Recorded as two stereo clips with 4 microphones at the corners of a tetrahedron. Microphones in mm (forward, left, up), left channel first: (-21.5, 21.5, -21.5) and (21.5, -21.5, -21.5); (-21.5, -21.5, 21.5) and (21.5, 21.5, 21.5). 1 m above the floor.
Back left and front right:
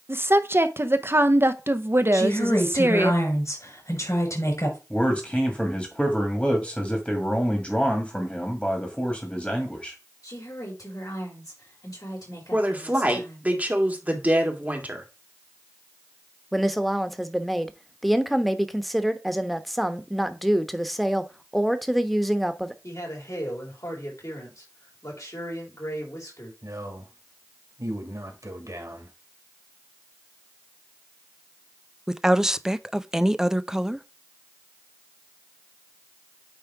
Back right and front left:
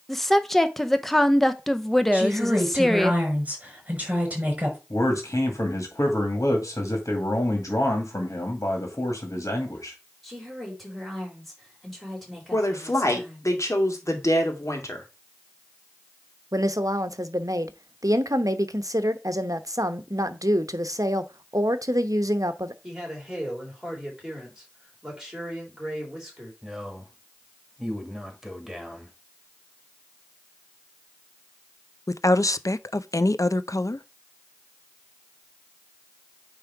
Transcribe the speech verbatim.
The subject of the conduct of widows she is a serious... to her irons and tried to make up... Words came from his quivering lips as if they were only drawn from him by the force of his anguish. She hurried to her irons and tried to make up... For their flight, they chose the dead of winter. When this allowance has been made, the income may be considered as a net sum not due to the sale or to the using up of... He had a hale and hearty appearance, luxuriant grey whisker. No, he would not go down. Without a speck of any other color?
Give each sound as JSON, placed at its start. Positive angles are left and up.
{"t": 0.1, "sound": "a woman speaking", "azimuth_deg": -50, "distance_m": 0.8}
{"t": 2.1, "sound": "a woman speaking", "azimuth_deg": 110, "distance_m": 5.5}
{"t": 4.9, "sound": "a man speaking", "azimuth_deg": -155, "distance_m": 2.0}
{"t": 10.2, "sound": "a woman speaking", "azimuth_deg": 135, "distance_m": 4.0}
{"t": 12.5, "sound": "a woman speaking", "azimuth_deg": -105, "distance_m": 2.0}
{"t": 16.5, "sound": "a woman speaking", "azimuth_deg": 50, "distance_m": 0.9}
{"t": 22.8, "sound": "a man speaking", "azimuth_deg": 125, "distance_m": 4.0}
{"t": 26.6, "sound": "a man speaking", "azimuth_deg": -45, "distance_m": 2.5}
{"t": 32.1, "sound": "a woman speaking", "azimuth_deg": -125, "distance_m": 0.5}